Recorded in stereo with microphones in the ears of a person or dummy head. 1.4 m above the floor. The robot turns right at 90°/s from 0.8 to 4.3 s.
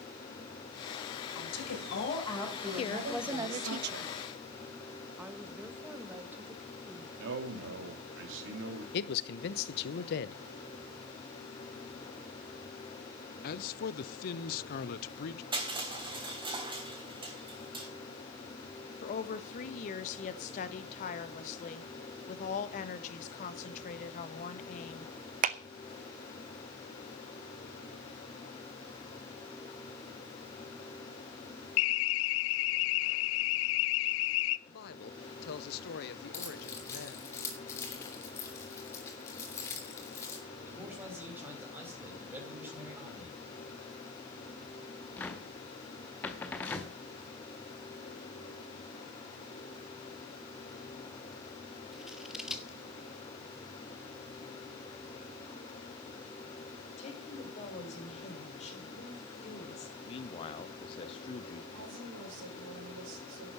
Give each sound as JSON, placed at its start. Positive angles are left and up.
{"t": 1.4, "sound": "a woman speaking", "azimuth_deg": 70, "distance_m": 5.5}
{"t": 2.8, "sound": "a woman speaking", "azimuth_deg": 140, "distance_m": 0.6}
{"t": 5.2, "sound": "a woman speaking", "side_deg": -10, "distance_m": 1.5}
{"t": 7.2, "sound": "a man speaking", "side_deg": -70, "distance_m": 3.0}
{"t": 8.9, "sound": "a man speaking", "side_deg": 55, "distance_m": 1.0}
{"t": 13.4, "sound": "a man speaking", "side_deg": 50, "distance_m": 0.7}
{"t": 15.5, "sound": "crushing", "side_deg": -20, "distance_m": 3.5}
{"t": 19.0, "sound": "a woman speaking", "side_deg": 40, "distance_m": 1.3}
{"t": 25.4, "sound": "a clap", "side_deg": -35, "distance_m": 0.8}
{"t": 31.8, "sound": "an alarm", "side_deg": 70, "distance_m": 0.6}
{"t": 34.7, "sound": "a woman speaking", "side_deg": 55, "distance_m": 1.1}
{"t": 36.3, "sound": "keys jangling", "side_deg": 15, "distance_m": 3.0}
{"t": 40.6, "sound": "a man speaking", "side_deg": -10, "distance_m": 5.5}
{"t": 45.2, "sound": "a cupboard door", "side_deg": 10, "distance_m": 0.9}
{"t": 51.9, "sound": "scissors", "side_deg": 0, "distance_m": 1.3}
{"t": 57.0, "sound": "a woman speaking", "side_deg": 40, "distance_m": 4.5}
{"t": 60.1, "sound": "a man speaking", "side_deg": 30, "distance_m": 0.7}
{"t": 61.7, "sound": "a woman speaking", "side_deg": -90, "distance_m": 5.0}